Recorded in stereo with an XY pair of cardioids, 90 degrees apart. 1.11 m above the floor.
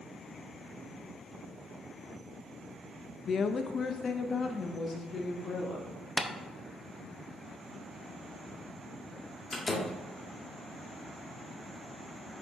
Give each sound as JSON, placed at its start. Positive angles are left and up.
{"t": 3.2, "sound": "a woman speaking", "azimuth_deg": 60, "distance_m": 0.6}
{"t": 6.2, "sound": "tapping", "azimuth_deg": -5, "distance_m": 0.8}
{"t": 9.5, "sound": "a door slam", "azimuth_deg": 25, "distance_m": 1.9}